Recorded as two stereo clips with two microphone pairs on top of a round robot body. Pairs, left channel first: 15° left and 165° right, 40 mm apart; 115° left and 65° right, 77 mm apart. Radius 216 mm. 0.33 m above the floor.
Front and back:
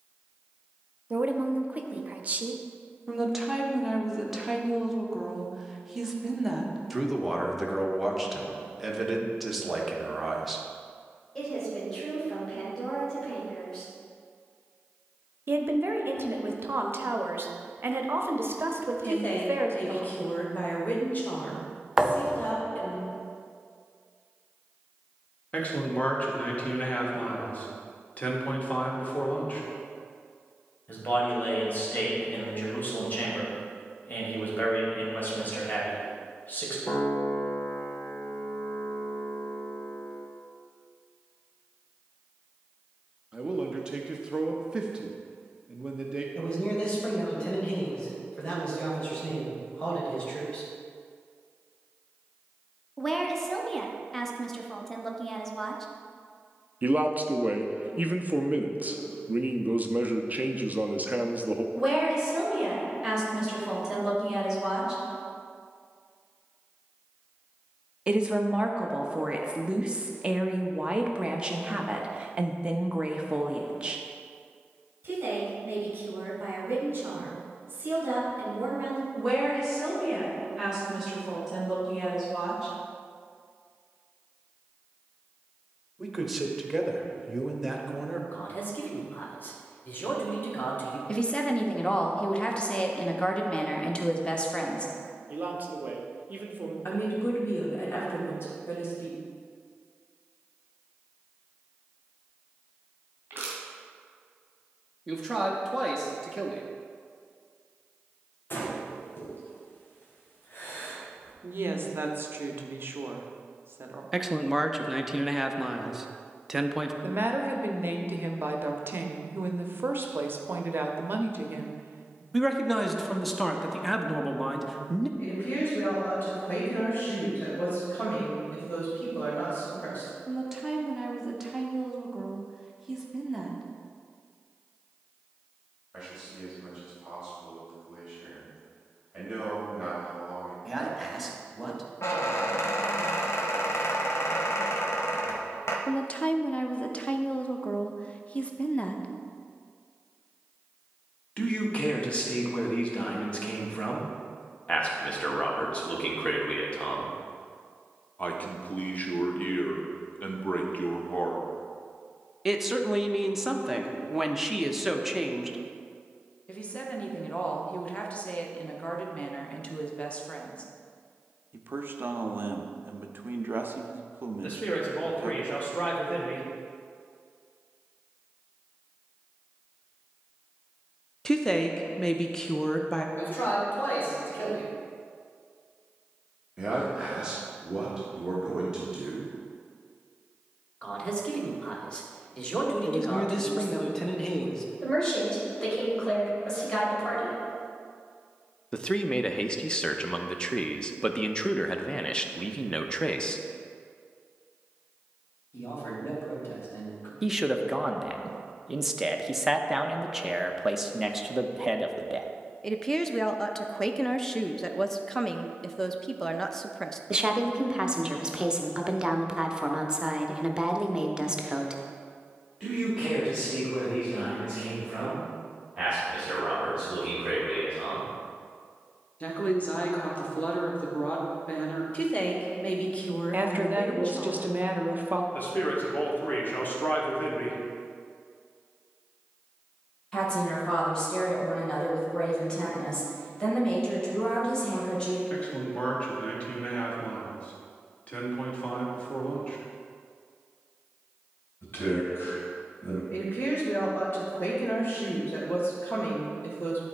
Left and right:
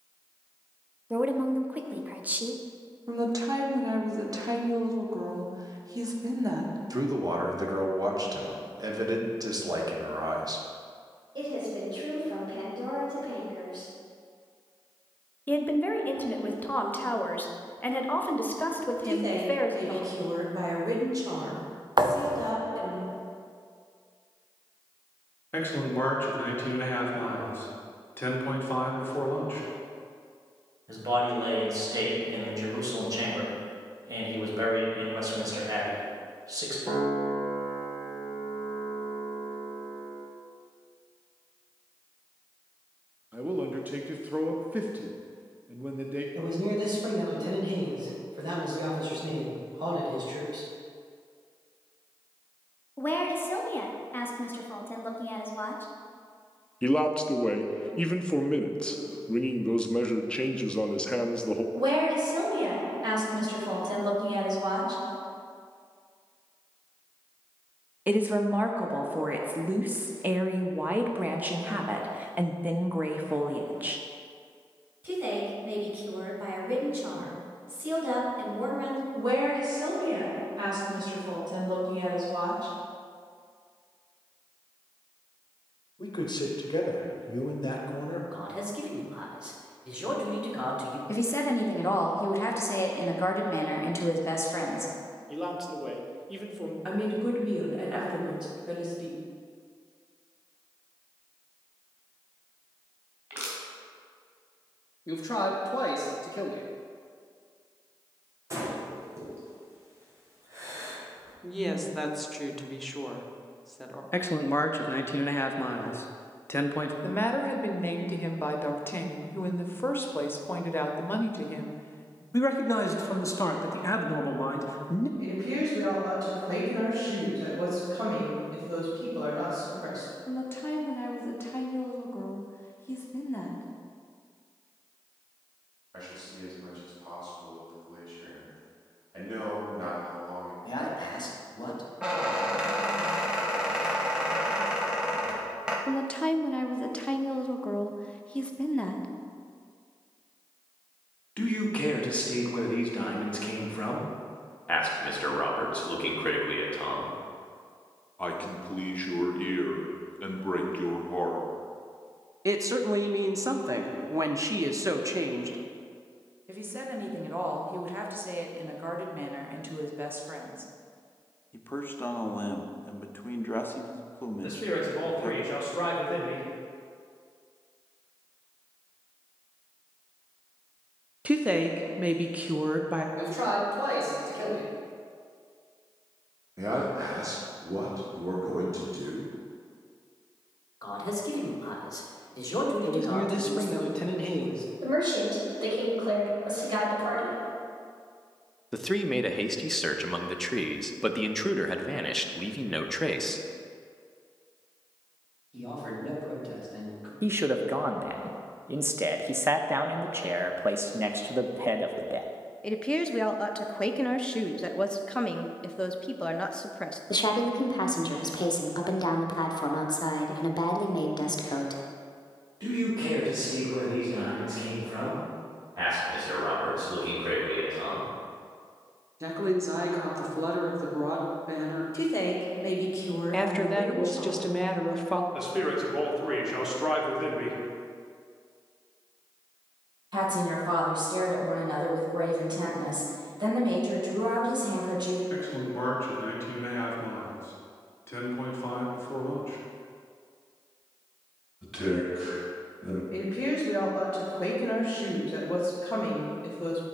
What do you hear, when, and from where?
1.1 s a woman speaking: 115° right, 1.0 m
3.1 s a woman speaking: 75° right, 1.5 m
6.9 s a man speaking: 70° right, 1.4 m
11.3 s a woman speaking: 65° right, 2.5 m
15.5 s a woman speaking: 175° right, 1.1 m
19.0 s a woman speaking: 25° right, 2 m
22.0 s a thud: 80° right, 0.9 m
25.5 s a man speaking: 55° left, 1.8 m
30.9 s a man speaking: 25° right, 2.5 m
36.9 s a piano: 10° left, 2 m
43.3 s a man speaking: 90° right, 1.0 m
46.4 s a man speaking: 45° right, 2.5 m
53.0 s a woman speaking: 70° left, 1.2 m
56.8 s a man speaking: 165° right, 0.9 m
61.7 s a woman speaking: 85° right, 2.5 m
68.1 s a woman speaking: 95° right, 1.0 m
75.0 s a woman speaking: 125° right, 2.5 m
79.2 s a woman speaking: 80° right, 2.5 m
86.0 s a man speaking: 100° left, 1.4 m
88.3 s a man speaking: 10° left, 2 m
91.1 s a woman speaking: 65° left, 1.3 m
95.3 s a man speaking: 135° right, 1.5 m
96.8 s a woman speaking: 15° left, 2.5 m
103.3 s crushing: 120° right, 2.5 m
105.1 s a man speaking: 85° left, 1.1 m
108.5 s breathing: 10° right, 2.0 m
111.4 s a woman speaking: 150° right, 1.2 m
114.1 s a man speaking: 95° left, 0.9 m
117.0 s a woman speaking: 175° left, 1.1 m
122.3 s a man speaking: 85° left, 1.0 m
125.2 s a woman speaking: 25° right, 2.5 m
130.3 s a woman speaking: 95° left, 1.5 m
135.9 s a man speaking: 90° right, 3 m
140.7 s a man speaking: 90° left, 2 m
142.0 s a squeak: 15° left, 0.9 m
145.9 s a woman speaking: 40° left, 1.0 m
151.4 s a man speaking: 45° left, 1.9 m
158.2 s a man speaking: 45° left, 1.3 m
162.4 s a woman speaking: 70° right, 1.0 m
166.5 s a woman speaking: 15° right, 1.4 m
171.5 s a man speaking: 175° left, 0.9 m
174.4 s a man speaking: 55° left, 1.6 m
181.2 s a woman speaking: 20° right, 0.9 m
183.2 s a man speaking: 10° right, 2.5 m
186.6 s a man speaking: 85° right, 1.4 m
190.8 s a man speaking: 75° left, 1.8 m
192.8 s a man speaking: 40° left, 1.3 m
194.8 s a woman speaking: 50° right, 3 m
198.7 s a man speaking: 25° left, 0.9 m
205.5 s a man speaking: 15° left, 3 m
207.2 s a man speaking: 70° right, 0.9 m
212.6 s a woman speaking: 40° left, 0.8 m
217.1 s a woman speaking: 120° left, 1.1 m
222.6 s a man speaking: 95° right, 3 m
229.2 s a woman speaking: 25° right, 1.8 m
231.9 s a woman speaking: 65° left, 1.7 m
233.3 s a woman speaking: 155° right, 1.0 m
235.3 s a man speaking: 15° left, 2 m
240.1 s a woman speaking: 50° right, 2.5 m
245.3 s a man speaking: 60° left, 2 m
251.6 s a man speaking: 25° left, 3.5 m
253.1 s a woman speaking: 40° left, 2.0 m